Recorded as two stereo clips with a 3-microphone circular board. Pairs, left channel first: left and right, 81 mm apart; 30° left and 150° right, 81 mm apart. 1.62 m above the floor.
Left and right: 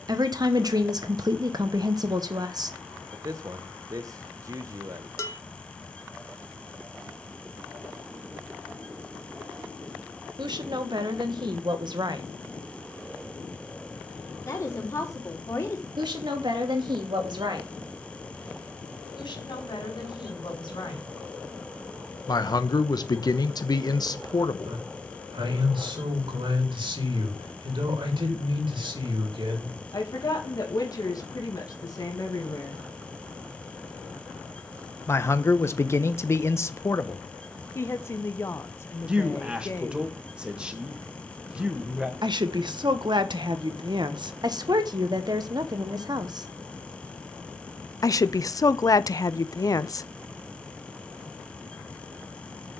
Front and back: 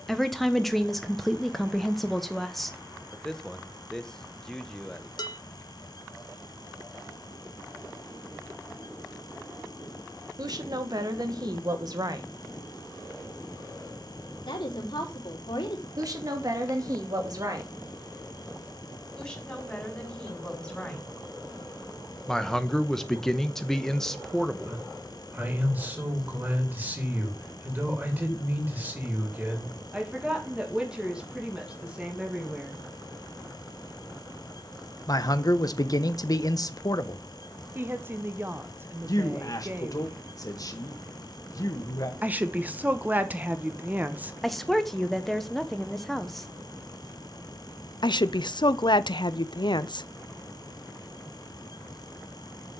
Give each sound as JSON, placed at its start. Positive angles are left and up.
{"t": 0.1, "sound": "a woman speaking", "azimuth_deg": -60, "distance_m": 0.9}
{"t": 3.1, "sound": "a man speaking", "azimuth_deg": -55, "distance_m": 0.9}
{"t": 5.2, "sound": "dishes clattering", "azimuth_deg": 45, "distance_m": 1.6}
{"t": 10.4, "sound": "a woman speaking", "azimuth_deg": -115, "distance_m": 1.5}
{"t": 14.5, "sound": "a woman speaking", "azimuth_deg": 40, "distance_m": 3.0}
{"t": 16.0, "sound": "a woman speaking", "azimuth_deg": -110, "distance_m": 2.5}
{"t": 19.1, "sound": "a woman speaking", "azimuth_deg": 110, "distance_m": 5.0}
{"t": 22.3, "sound": "a man speaking", "azimuth_deg": 115, "distance_m": 1.0}
{"t": 24.6, "sound": "a man speaking", "azimuth_deg": -85, "distance_m": 3.0}
{"t": 29.9, "sound": "a woman speaking", "azimuth_deg": 130, "distance_m": 2.5}
{"t": 35.1, "sound": "a man speaking", "azimuth_deg": 45, "distance_m": 0.8}
{"t": 37.8, "sound": "a woman speaking", "azimuth_deg": 150, "distance_m": 0.9}
{"t": 39.1, "sound": "a man speaking", "azimuth_deg": -10, "distance_m": 1.6}
{"t": 42.2, "sound": "a woman speaking", "azimuth_deg": -80, "distance_m": 1.1}
{"t": 44.4, "sound": "a woman speaking", "azimuth_deg": -60, "distance_m": 1.1}
{"t": 48.0, "sound": "a woman speaking", "azimuth_deg": 50, "distance_m": 0.6}